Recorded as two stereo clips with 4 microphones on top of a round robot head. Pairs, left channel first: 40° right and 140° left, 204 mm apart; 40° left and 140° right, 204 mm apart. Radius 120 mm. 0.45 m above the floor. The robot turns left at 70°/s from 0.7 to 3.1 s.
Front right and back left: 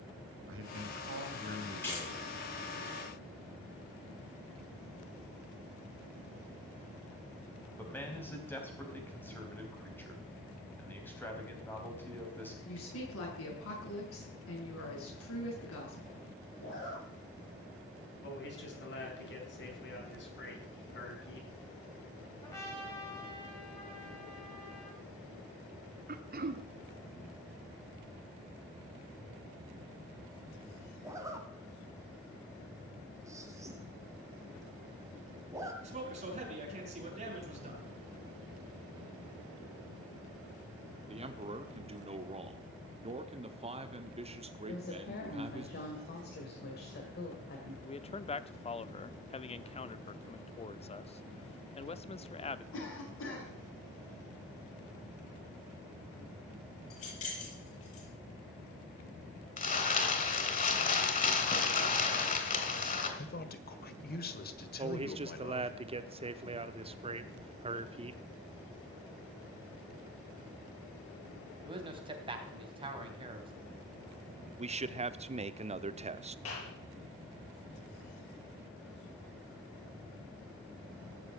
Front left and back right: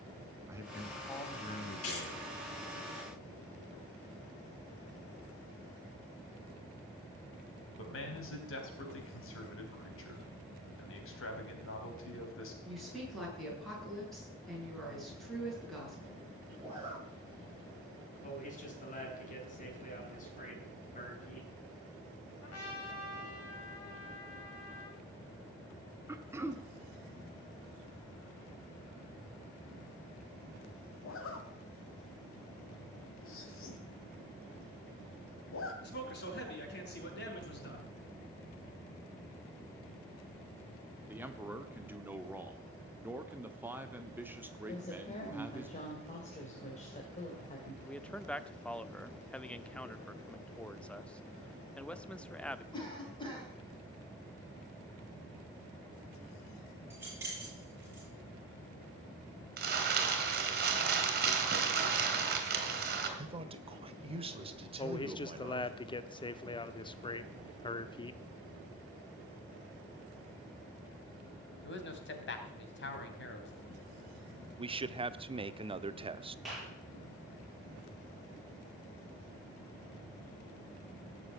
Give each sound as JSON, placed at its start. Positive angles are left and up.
{"t": 0.5, "sound": "a man speaking", "azimuth_deg": 145, "distance_m": 2.5}
{"t": 1.8, "sound": "keys jangling", "azimuth_deg": 40, "distance_m": 8.0}
{"t": 7.8, "sound": "a man speaking", "azimuth_deg": 35, "distance_m": 4.0}
{"t": 12.7, "sound": "a woman speaking", "azimuth_deg": -45, "distance_m": 8.0}
{"t": 16.6, "sound": "a zipper", "azimuth_deg": -75, "distance_m": 10.0}
{"t": 18.2, "sound": "a man speaking", "azimuth_deg": -10, "distance_m": 5.0}
{"t": 22.4, "sound": "a trumpet", "azimuth_deg": 35, "distance_m": 5.0}
{"t": 26.1, "sound": "throat clearing", "azimuth_deg": 150, "distance_m": 1.2}
{"t": 31.0, "sound": "a zipper", "azimuth_deg": 60, "distance_m": 2.0}
{"t": 35.8, "sound": "a man speaking", "azimuth_deg": 80, "distance_m": 5.0}
{"t": 41.1, "sound": "a man speaking", "azimuth_deg": 150, "distance_m": 1.3}
{"t": 44.7, "sound": "a woman speaking", "azimuth_deg": -10, "distance_m": 2.5}
{"t": 47.8, "sound": "a man speaking", "azimuth_deg": -40, "distance_m": 0.8}
{"t": 52.7, "sound": "a cough", "azimuth_deg": -25, "distance_m": 4.5}
{"t": 56.9, "sound": "keys jangling", "azimuth_deg": -60, "distance_m": 6.5}
{"t": 59.6, "sound": "crumpling", "azimuth_deg": -95, "distance_m": 3.0}
{"t": 63.2, "sound": "a man speaking", "azimuth_deg": -80, "distance_m": 1.8}
{"t": 64.8, "sound": "a man speaking", "azimuth_deg": 95, "distance_m": 0.9}
{"t": 71.6, "sound": "a man speaking", "azimuth_deg": 70, "distance_m": 3.0}
{"t": 74.6, "sound": "a man speaking", "azimuth_deg": 175, "distance_m": 0.9}
{"t": 76.5, "sound": "a clap", "azimuth_deg": -50, "distance_m": 8.5}